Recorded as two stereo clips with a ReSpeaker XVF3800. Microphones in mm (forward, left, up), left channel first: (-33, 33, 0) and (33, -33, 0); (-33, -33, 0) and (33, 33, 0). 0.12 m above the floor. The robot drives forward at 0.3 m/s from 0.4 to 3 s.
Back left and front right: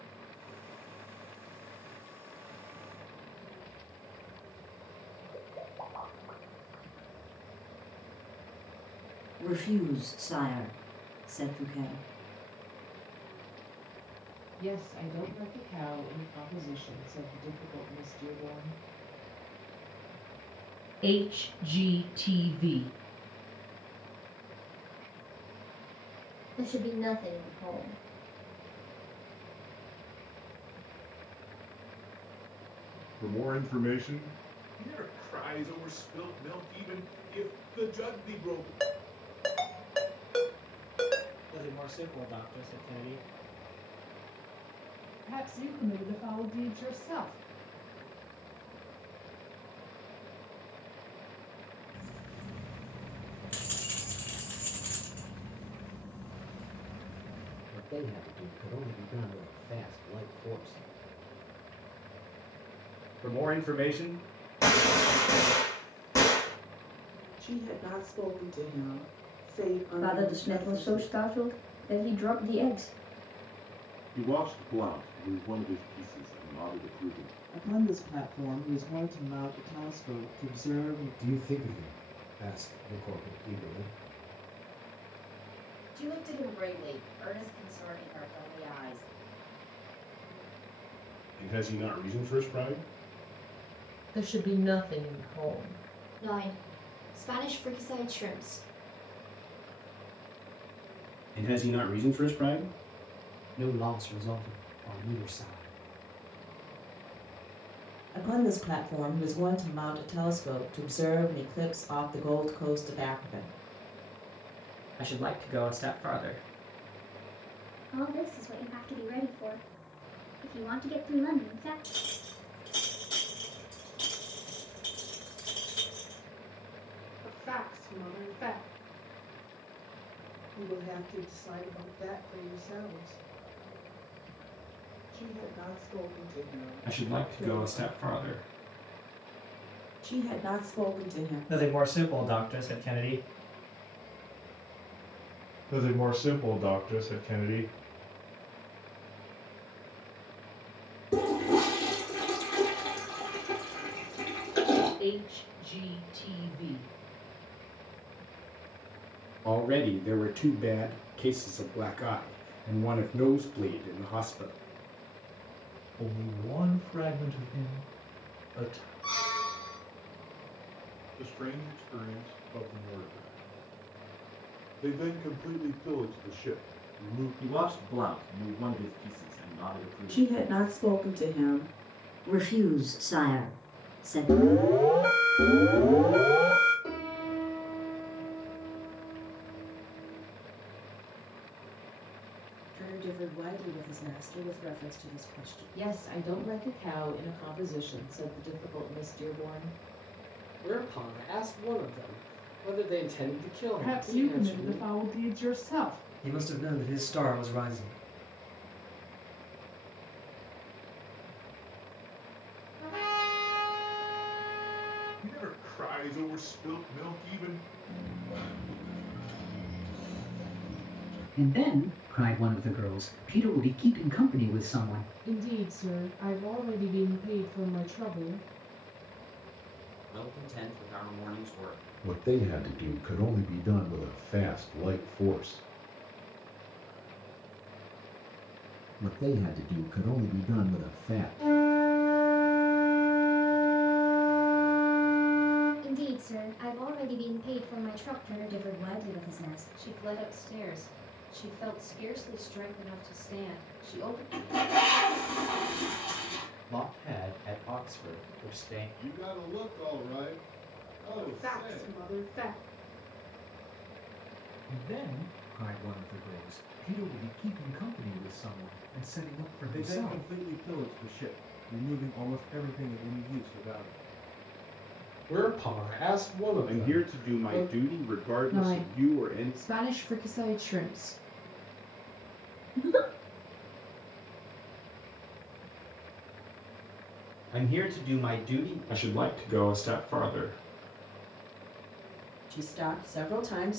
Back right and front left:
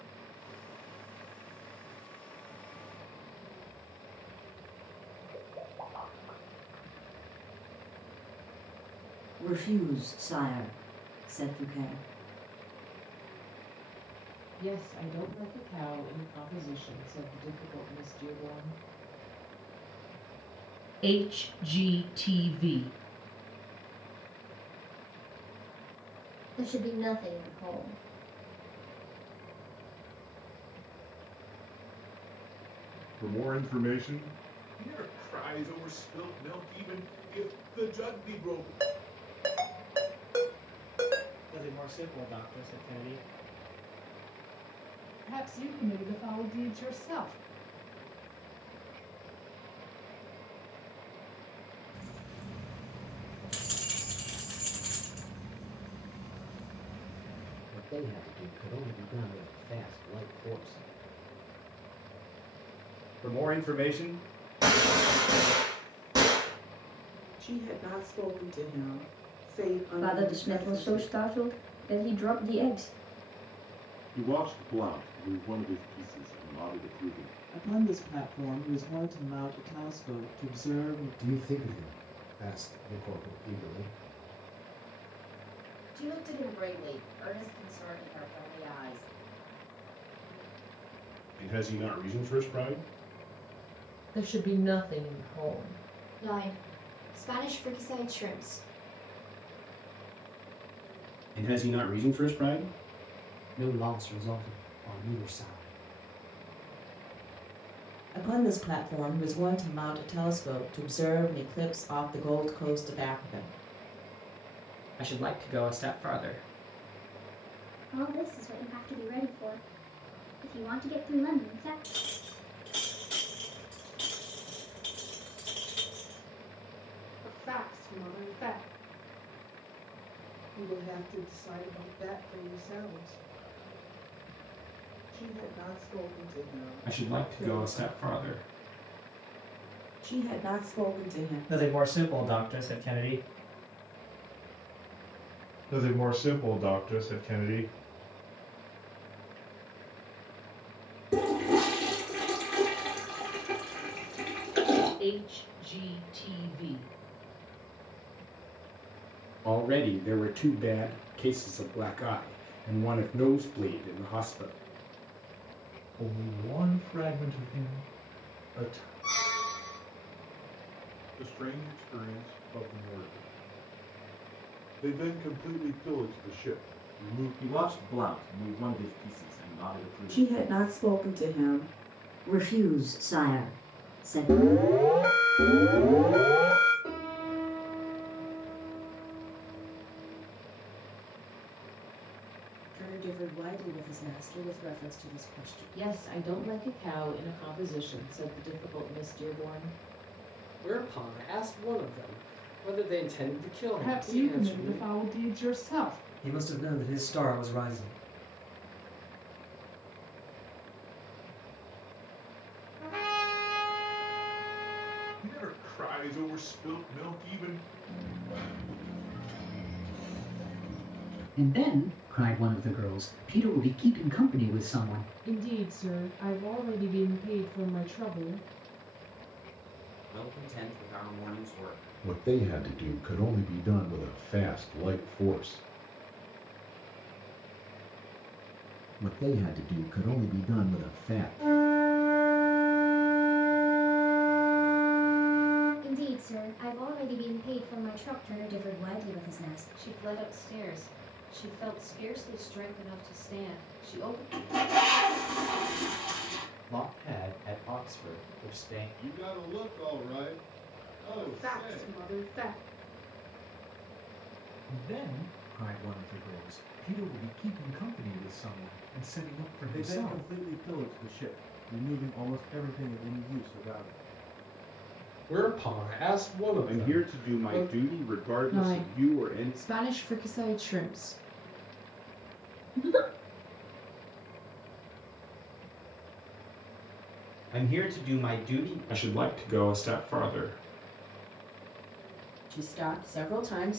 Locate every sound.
5.3 s a pop: 100° left, 1.1 m
9.4 s a woman speaking: 55° left, 1.1 m
14.6 s a woman speaking: 85° left, 1.3 m
21.0 s a woman speaking: 50° right, 1.1 m
26.6 s a woman speaking: 115° left, 1.1 m
33.2 s a man speaking: 105° left, 1.7 m
34.8 s a man speaking: straight behind, 1.5 m
38.8 s a ringtone: 60° left, 0.6 m
41.5 s a man speaking: 155° left, 2 m
45.2 s a woman speaking: 150° left, 1.5 m
51.9 s keys jangling: 130° left, 0.7 m
57.7 s a man speaking: 155° left, 1.8 m
63.2 s a man speaking: 160° right, 1.9 m
64.6 s a gunshot: 85° left, 0.7 m
67.4 s a woman speaking: 135° left, 1.4 m
70.0 s a woman speaking: 115° left, 1.1 m
74.2 s a man speaking: 100° left, 1.4 m
77.5 s a woman speaking: 115° left, 1.5 m
81.2 s a man speaking: 130° left, 1.8 m
86.0 s a woman speaking: 170° right, 1.4 m
91.4 s a man speaking: 140° left, 2 m
94.1 s a woman speaking: 125° right, 1.2 m
96.2 s a woman speaking: 160° right, 1.7 m
101.3 s a man speaking: 95° left, 1.2 m
103.6 s a man speaking: straight behind, 2.0 m
108.1 s a woman speaking: 160° left, 1.5 m
115.0 s a man speaking: 20° right, 1.1 m
117.9 s a woman speaking: 80° left, 1.2 m
121.8 s a clink: 155° left, 1.6 m
127.2 s a woman speaking: straight behind, 1.9 m
130.6 s a woman speaking: 175° left, 2 m
135.1 s a woman speaking: 175° left, 1.4 m
136.8 s a man speaking: 95° left, 1.7 m
140.0 s a woman speaking: 170° left, 2.0 m
141.5 s a man speaking: 90° left, 1.4 m
145.7 s a man speaking: 135° left, 1.8 m
151.1 s a toilet flushing: 130° left, 1.3 m
155.0 s a woman speaking: 130° left, 1.4 m
159.4 s a man speaking: 175° right, 1.7 m
166.0 s a man speaking: 100° left, 1.4 m
169.0 s a squeak: 145° left, 1.7 m
171.2 s a man speaking: 170° right, 1.9 m
174.8 s a man speaking: 155° left, 2.0 m
177.4 s a man speaking: 110° right, 1.4 m
180.1 s a woman speaking: 80° left, 1.1 m
182.3 s a woman speaking: 45° left, 1.3 m
184.3 s an alarm: 115° left, 1.1 m
186.8 s a piano: 165° left, 2 m
192.7 s a woman speaking: 90° left, 1.7 m
195.7 s a woman speaking: 110° left, 1.3 m
200.6 s a man speaking: 135° left, 1.4 m
203.8 s a woman speaking: 115° left, 1.1 m
206.2 s a man speaking: 155° right, 1.2 m
212.8 s a trumpet: 130° left, 1.3 m
215.2 s a man speaking: 155° left, 1.4 m
217.9 s a dropped coin: 150° left, 2.0 m
221.4 s a man speaking: 95° left, 1.4 m
225.2 s a woman speaking: 80° right, 1.1 m
230.1 s a man speaking: 145° right, 1.4 m
232.0 s a man speaking: 160° left, 1.2 m
239.0 s a man speaking: 65° right, 1.2 m
241.4 s a flute: 170° left, 1.6 m
245.8 s a woman speaking: 125° right, 1.2 m
248.2 s a woman speaking: 30° right, 1.0 m
249.8 s a woman speaking: 130° left, 1.7 m
254.3 s a bird: 140° left, 1.8 m
256.7 s a man speaking: 175° right, 1.3 m
259.0 s a man speaking: 120° left, 1.1 m
261.2 s a woman speaking: 140° left, 1.4 m
264.7 s a man speaking: 135° left, 1.8 m
269.7 s a man speaking: 95° left, 1.8 m
275.3 s a man speaking: 125° left, 1.4 m
276.6 s a man speaking: 90° left, 1.7 m
278.5 s a woman speaking: 55° right, 1.4 m
282.8 s a giggle: 85° left, 0.7 m
287.5 s a man speaking: 135° left, 2 m
288.9 s a man speaking: 135° left, 1.8 m
292.5 s a woman speaking: 125° left, 1.9 m